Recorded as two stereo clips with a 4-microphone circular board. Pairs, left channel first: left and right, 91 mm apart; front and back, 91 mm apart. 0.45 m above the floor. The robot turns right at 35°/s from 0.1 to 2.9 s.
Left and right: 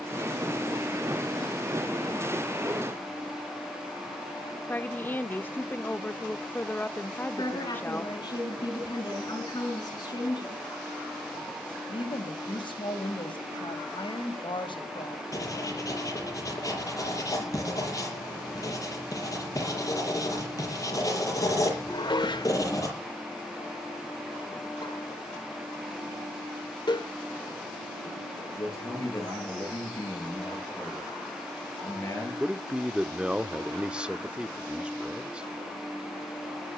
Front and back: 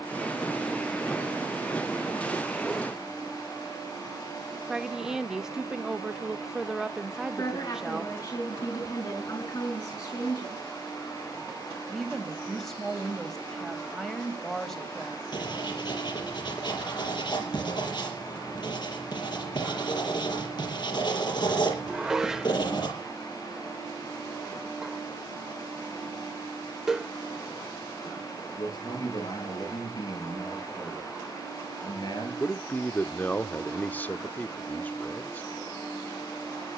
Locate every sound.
4.7 s a woman speaking: 110° left, 0.7 m
7.4 s a woman speaking: 45° left, 6 m
11.9 s a woman speaking: 85° left, 3 m
15.3 s writing: 35° left, 6.5 m
21.9 s dishes clattering: 100° left, 0.9 m
28.5 s a man speaking: 35° left, 8 m
32.4 s a man speaking: 30° right, 0.7 m